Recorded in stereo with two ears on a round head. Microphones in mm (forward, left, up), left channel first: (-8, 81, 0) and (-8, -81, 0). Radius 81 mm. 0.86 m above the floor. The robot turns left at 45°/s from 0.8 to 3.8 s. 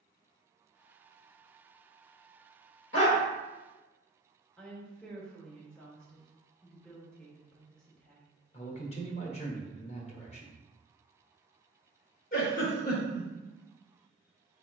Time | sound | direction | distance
2.9 | a dog barking | 75° left (ahead or behind) | 1.4 m
4.6 | a woman speaking | 5° left (ahead or behind) | 1.2 m
8.5 | a man speaking | 40° left (ahead or behind) | 1.0 m
12.3 | a giggle | 50° left (ahead or behind) | 1.2 m